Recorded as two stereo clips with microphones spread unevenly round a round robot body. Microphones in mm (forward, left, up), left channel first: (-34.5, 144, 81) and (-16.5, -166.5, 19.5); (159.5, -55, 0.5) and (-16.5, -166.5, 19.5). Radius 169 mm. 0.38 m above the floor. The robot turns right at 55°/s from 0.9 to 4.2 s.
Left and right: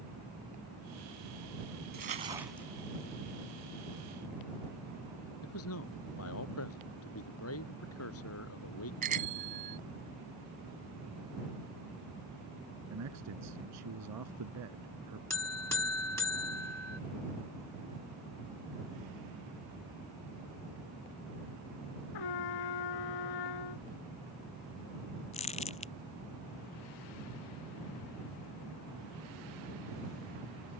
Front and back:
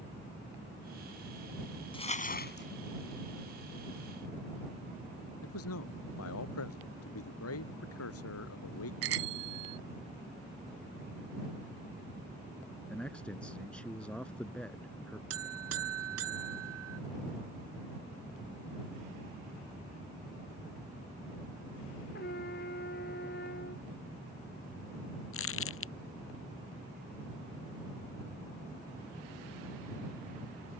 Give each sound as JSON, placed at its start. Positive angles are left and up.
{"t": 1.9, "sound": "crumpling", "azimuth_deg": -30}
{"t": 5.4, "sound": "a man speaking", "azimuth_deg": 45}
{"t": 9.0, "sound": "a bicycle bell", "azimuth_deg": -150}
{"t": 12.9, "sound": "a man speaking", "azimuth_deg": -50}
{"t": 15.3, "sound": "a buzzer", "azimuth_deg": 175}
{"t": 22.1, "sound": "a trumpet", "azimuth_deg": 95}
{"t": 25.3, "sound": "crumpling", "azimuth_deg": 20}